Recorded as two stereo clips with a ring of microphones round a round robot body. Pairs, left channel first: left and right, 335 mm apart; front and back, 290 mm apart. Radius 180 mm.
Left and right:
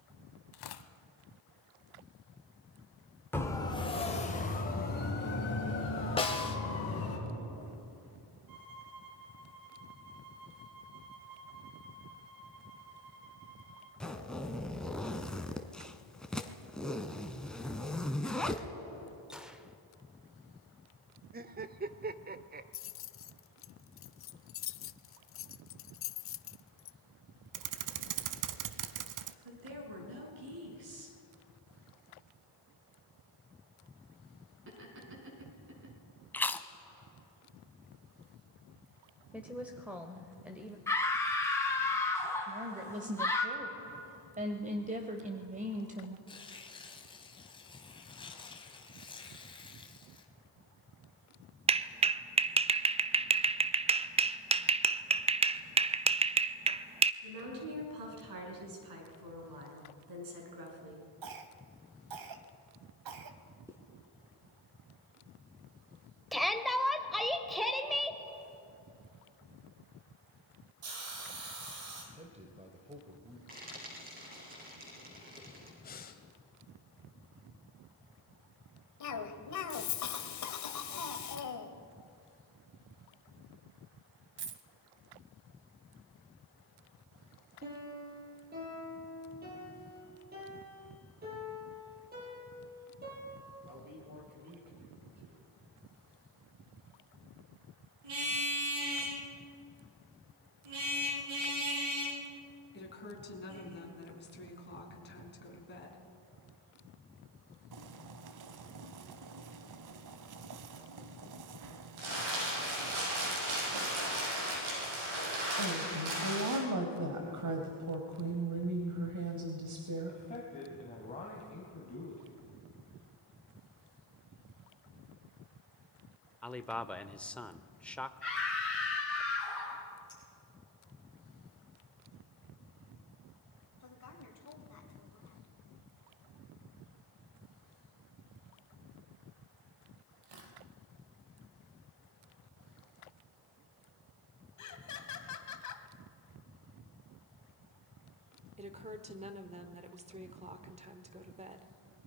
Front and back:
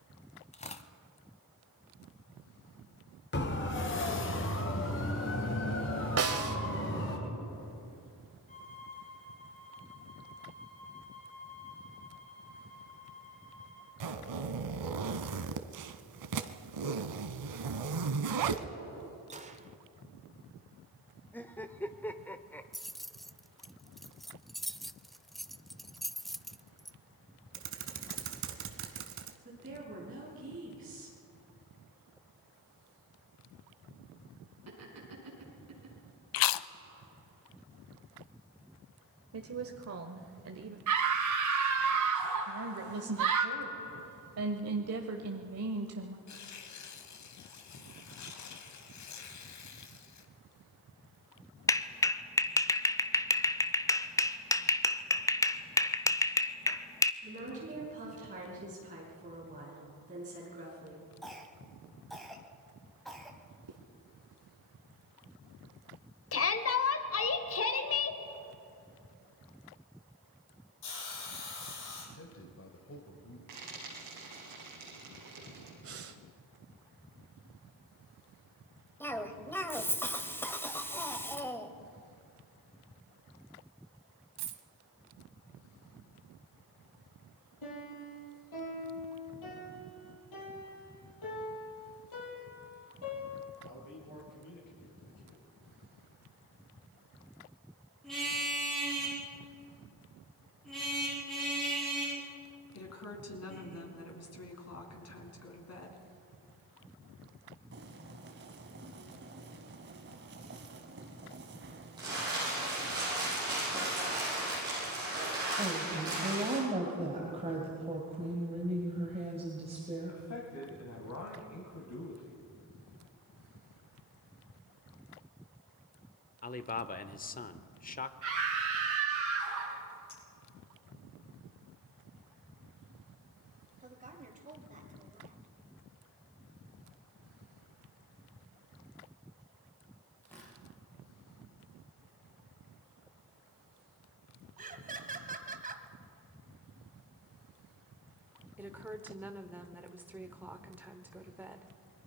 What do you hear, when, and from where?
0.5 s tearing paper: 70° left, 1.3 m
3.3 s a siren: 10° left, 2 m; by 7.2 s 45° left, 4.5 m
6.2 s a snare drum: 160° left, 2 m
8.5 s a violin: 70° right, 4 m
14.0 s a zipper: straight behind, 1.1 m
19.3 s a gunshot: 175° right, 1.5 m
21.3 s laughter: 75° right, 0.9 m
22.7 s keys jangling: 90° left, 0.6 m
27.5 s typing on a keyboard: 125° right, 0.9 m
29.4 s a woman speaking: 115° right, 6 m
34.7 s laughter: 145° right, 5 m
36.3 s chewing: 5° left, 0.6 m
39.3 s a woman speaking: 175° right, 1.6 m
40.9 s a scream: 170° left, 3.5 m
42.5 s a woman speaking: 155° right, 1.5 m
46.3 s tearing paper: 15° left, 1.9 m
51.7 s a clap: 55° right, 0.7 m
57.2 s a woman speaking: 115° right, 5.5 m
61.2 s a cough: 90° right, 2.5 m
63.7 s a zipper: 170° right, 2 m
66.3 s a shout: straight ahead, 2 m
70.8 s a hiss: 40° right, 4.5 m
72.1 s a man speaking: 25° right, 1.8 m
73.5 s frying: 155° right, 7 m
75.8 s breathing: 150° left, 1.9 m
79.0 s a cough: 80° left, 2.5 m
84.4 s a dropped coin: 145° right, 1.2 m
87.6 s a piano: 25° right, 6.5 m
93.7 s a man speaking: 25° right, 9 m
98.0 s a car horn: 90° right, 8 m
102.7 s a woman speaking: 30° left, 4.5 m
107.7 s boiling: 125° right, 1.3 m
112.0 s crumpling: 100° right, 9.5 m
115.6 s a woman speaking: 110° right, 2.5 m
120.1 s a man speaking: 25° left, 3 m
126.4 s a man speaking: 5° left, 0.9 m
128.2 s a scream: 175° left, 3 m
130.1 s a clink: 10° left, 9 m
133.8 s a woman speaking: 120° left, 2.5 m
140.2 s tearing paper: 85° right, 4.5 m
144.6 s laughter: 120° left, 2.5 m
148.6 s a woman speaking: 105° right, 1.3 m